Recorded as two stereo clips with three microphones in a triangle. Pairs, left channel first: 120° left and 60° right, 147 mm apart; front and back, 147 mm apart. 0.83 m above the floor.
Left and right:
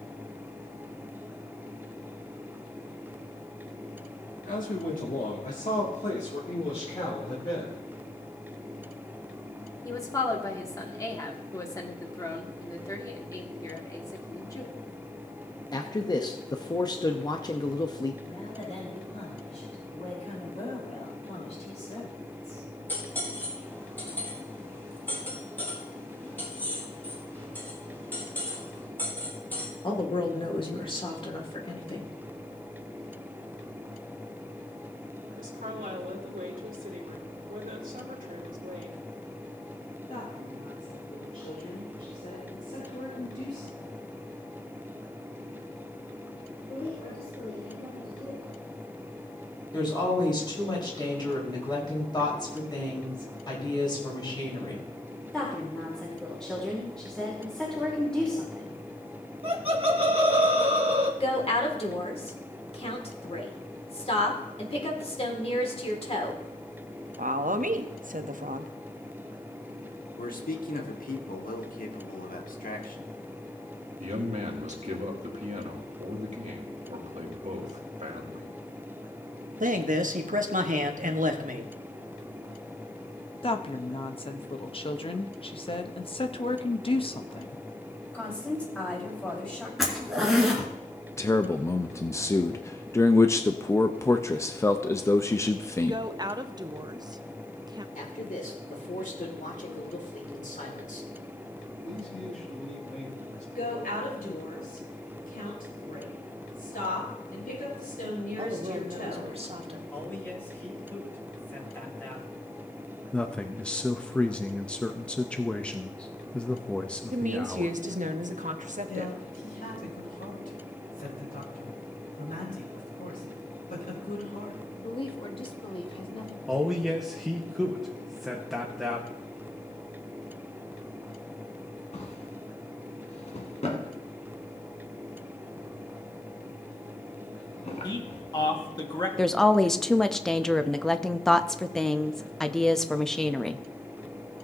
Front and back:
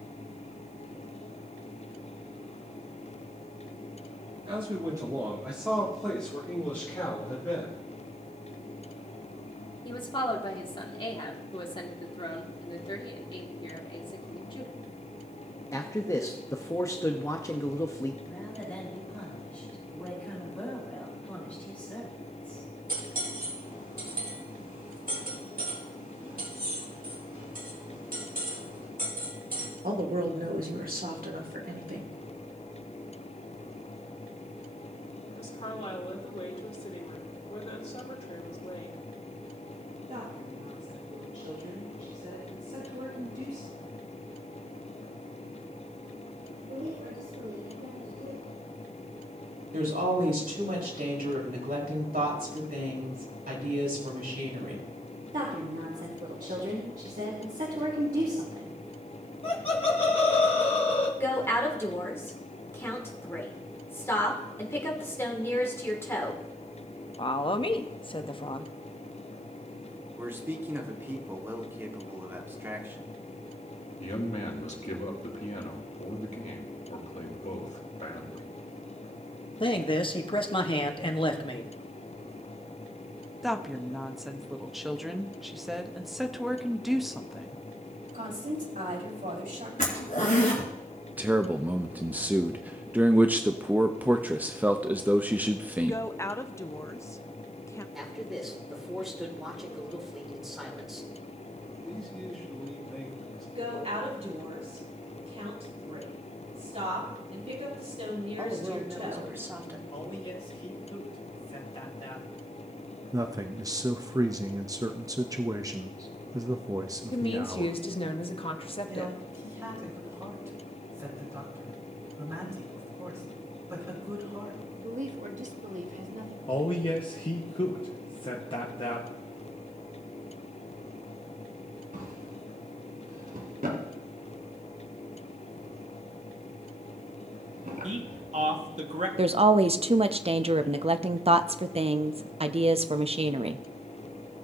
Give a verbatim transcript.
As we went along, I saw a place where English Cal had been. He was followed by his son Ahab, who ascended the throne in the thirty-eighth year of Asa, king of Judah. After this, the four stood watching the little fleet. Rather than be punished, the way Colonel Burwell punished his servants. All the world knows you are soft enough for anything. Miss Carlyle led the way to a sitting room where the secretary was laying. That was the children, she said, except you were induced. There's always too much danger of neglecting thoughts for things, ideas for machinery. Stop your nonsense, little children, she said, and set to work and do something. Go out of doors, count three. Stop and pick up the stone nearest to your toe. Follow me, said the frog. We're speaking of a people well capable of abstraction. The young man must give up the piano or the game, or play both badly. Saying this, he pressed my hand and left me. Stop your nonsense, little children, she said, and set to work and do something. Constance eyed her father sharply. A terrible moment ensued, during which the poor portress felt as though she should faint. Go out of doors. After this, the four stood watching the little fleet in silence. Go out of doors, count three. Stop and pick up the stone nearest to your toe. Only yes, he could set that down. Nothing is so freezing in certain situations as the voice of the, the means hour. Used is known as a contraceptive. They are theatric heart, said the doctor. Romantic, of course, but a good heart. Belief or disbelief has nothing. Only yes, he could set that down. Off the correct. There's always too much danger of neglecting thoughts for things, ideas for machinery.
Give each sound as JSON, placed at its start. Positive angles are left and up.
{"t": 4.5, "sound": "a man speaking", "azimuth_deg": 135, "distance_m": 1.8}
{"t": 9.8, "sound": "a woman speaking", "azimuth_deg": 55, "distance_m": 1.7}
{"t": 15.7, "sound": "a man speaking", "azimuth_deg": 65, "distance_m": 0.8}
{"t": 18.2, "sound": "a woman speaking", "azimuth_deg": 80, "distance_m": 4.0}
{"t": 22.9, "sound": "cutlery clinking", "azimuth_deg": -160, "distance_m": 3.5}
{"t": 29.8, "sound": "a woman speaking", "azimuth_deg": 175, "distance_m": 2.0}
{"t": 35.3, "sound": "a woman speaking", "azimuth_deg": -50, "distance_m": 3.0}
{"t": 40.1, "sound": "a woman speaking", "azimuth_deg": 150, "distance_m": 2.5}
{"t": 46.6, "sound": "a woman speaking", "azimuth_deg": 165, "distance_m": 4.5}
{"t": 49.7, "sound": "a woman speaking", "azimuth_deg": 180, "distance_m": 4.0}
{"t": 55.3, "sound": "a woman speaking", "azimuth_deg": -155, "distance_m": 2.0}
{"t": 59.4, "sound": "laughter", "azimuth_deg": -30, "distance_m": 1.1}
{"t": 61.2, "sound": "a woman speaking", "azimuth_deg": 70, "distance_m": 2.0}
{"t": 67.2, "sound": "a woman speaking", "azimuth_deg": -50, "distance_m": 0.8}
{"t": 70.2, "sound": "a man speaking", "azimuth_deg": 105, "distance_m": 1.5}
{"t": 74.0, "sound": "a man speaking", "azimuth_deg": -30, "distance_m": 2.0}
{"t": 79.6, "sound": "a man speaking", "azimuth_deg": -50, "distance_m": 1.1}
{"t": 83.4, "sound": "a woman speaking", "azimuth_deg": 90, "distance_m": 0.8}
{"t": 88.1, "sound": "a woman speaking", "azimuth_deg": -160, "distance_m": 3.5}
{"t": 89.8, "sound": "a zipper", "azimuth_deg": 30, "distance_m": 2.5}
{"t": 91.2, "sound": "a man speaking", "azimuth_deg": 125, "distance_m": 0.5}
{"t": 95.9, "sound": "a woman speaking", "azimuth_deg": -45, "distance_m": 0.6}
{"t": 98.0, "sound": "a man speaking", "azimuth_deg": 90, "distance_m": 2.5}
{"t": 101.8, "sound": "a man speaking", "azimuth_deg": 85, "distance_m": 4.5}
{"t": 103.5, "sound": "a woman speaking", "azimuth_deg": 135, "distance_m": 6.5}
{"t": 108.4, "sound": "a woman speaking", "azimuth_deg": -105, "distance_m": 1.6}
{"t": 109.9, "sound": "a man speaking", "azimuth_deg": 45, "distance_m": 2.0}
{"t": 113.1, "sound": "a man speaking", "azimuth_deg": -170, "distance_m": 0.5}
{"t": 117.1, "sound": "a woman speaking", "azimuth_deg": -45, "distance_m": 1.0}
{"t": 118.9, "sound": "a man speaking", "azimuth_deg": 110, "distance_m": 4.5}
{"t": 124.8, "sound": "a woman speaking", "azimuth_deg": 165, "distance_m": 1.2}
{"t": 126.5, "sound": "a man speaking", "azimuth_deg": 30, "distance_m": 1.1}
{"t": 131.9, "sound": "a drawer", "azimuth_deg": 160, "distance_m": 2.0}
{"t": 137.8, "sound": "a man speaking", "azimuth_deg": 175, "distance_m": 1.4}
{"t": 139.2, "sound": "a woman speaking", "azimuth_deg": -155, "distance_m": 0.6}